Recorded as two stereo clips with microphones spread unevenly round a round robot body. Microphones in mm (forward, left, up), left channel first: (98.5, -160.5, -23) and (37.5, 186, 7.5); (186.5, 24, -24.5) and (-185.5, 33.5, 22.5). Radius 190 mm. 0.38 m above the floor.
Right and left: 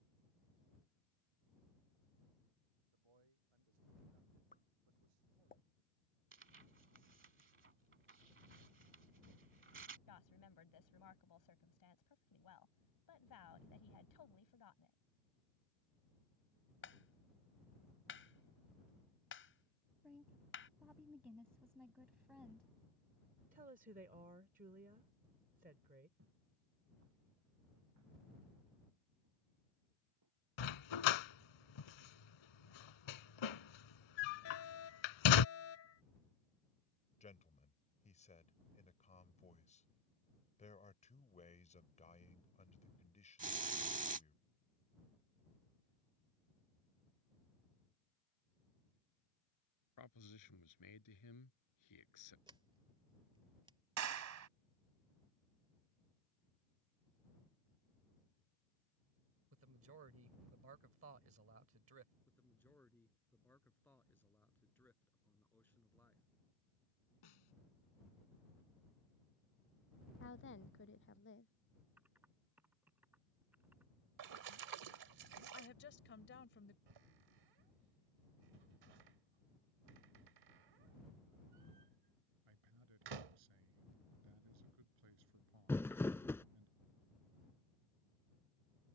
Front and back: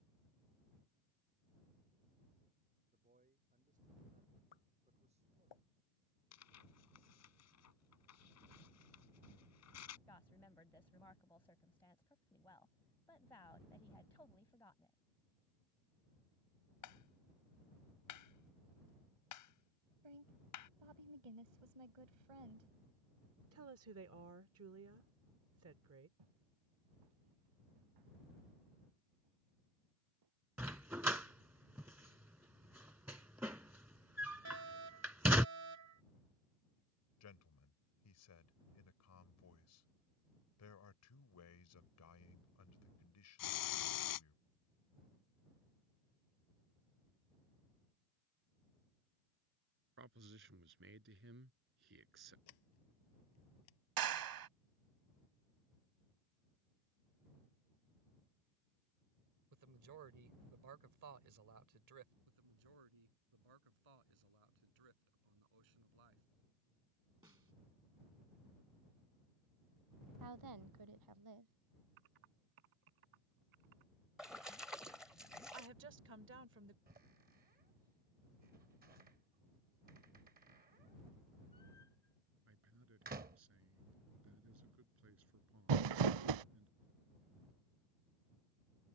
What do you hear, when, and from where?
2.9 s a man speaking: 110° left; by 5.5 s 105° left
4.5 s a pop: 15° right
6.3 s tearing paper: 45° left
10.1 s a woman speaking: 80° right
16.8 s a clap: 30° right
20.0 s a woman speaking: 175° right
23.5 s a woman speaking: 155° left
26.2 s footsteps: 160° left; by 30.3 s 145° left
30.6 s a dog barking: 95° right
34.5 s a fire alarm: 135° right
37.2 s a man speaking: 20° right
43.4 s a hiss: 30° left
50.0 s a man speaking: 120° right
52.5 s a sliding door: 25° left
54.0 s a clap: 150° left
59.5 s a man speaking: 150° left
62.3 s a man speaking: 165° right
67.2 s a snare drum: 100° right
70.2 s a woman speaking: 140° right
72.0 s typing on a keyboard: 175° right
74.2 s a splash: 85° left
75.5 s a woman speaking: 125° right
76.9 s a door slam: 110° left
82.5 s a man speaking: 125° left
85.7 s crumpling: 165° right